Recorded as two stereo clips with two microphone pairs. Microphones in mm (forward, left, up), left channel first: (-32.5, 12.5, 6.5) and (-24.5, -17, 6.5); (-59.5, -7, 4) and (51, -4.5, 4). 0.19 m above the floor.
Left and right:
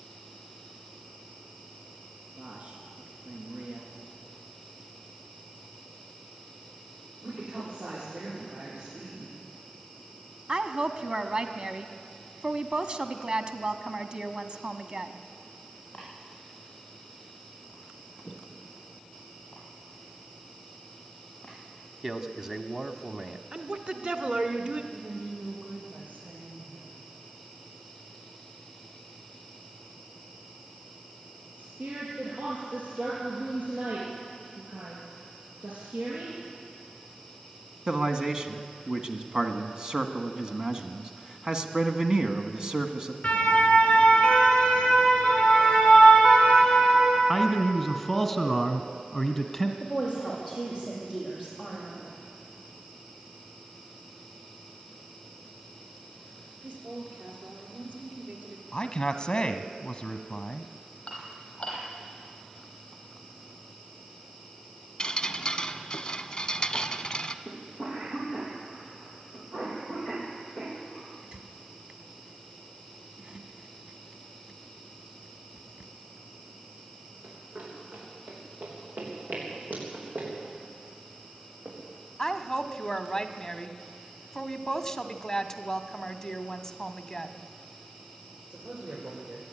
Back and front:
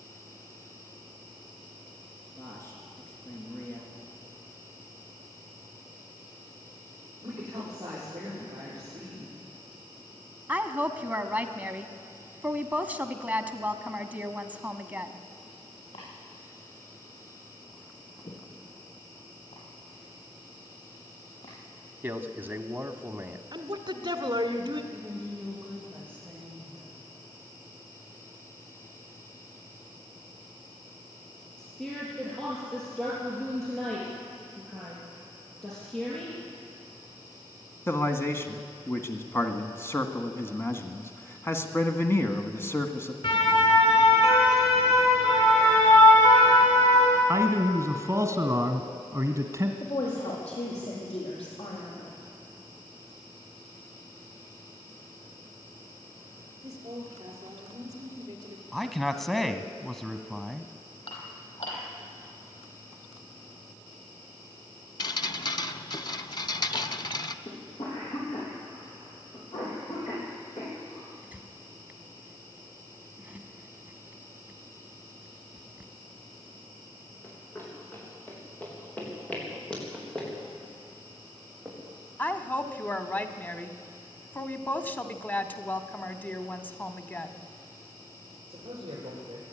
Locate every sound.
2.4 s a man speaking: 110° right, 3.5 m
7.2 s a woman speaking: 55° right, 8 m
10.5 s a woman speaking: 60° right, 1.1 m
15.9 s chopping: 155° left, 9.5 m
22.0 s a man speaking: 35° right, 1.0 m
23.5 s a woman speaking: 35° right, 1.7 m
24.9 s a woman speaking: 95° right, 8.5 m
31.6 s a woman speaking: 95° right, 5 m
37.9 s a man speaking: 125° right, 1.6 m
43.2 s a siren: 150° left, 3 m; by 47.2 s 175° left, 6 m
47.3 s a man speaking: 25° left, 1.5 m
49.8 s a woman speaking: 155° right, 7.5 m
56.6 s a woman speaking: 50° right, 3.5 m
58.7 s a man speaking: 95° left, 1.1 m
61.1 s dishes clattering: 165° left, 5 m
65.0 s dripping: 155° left, 0.9 m
67.5 s a cough: 135° right, 6.5 m
71.2 s a squeak: 65° right, 1.1 m
77.2 s running footsteps: 110° right, 7.5 m; by 81.8 s 85° right, 8 m
82.2 s a woman speaking: 145° left, 1.0 m
88.5 s a man speaking: 45° right, 6.5 m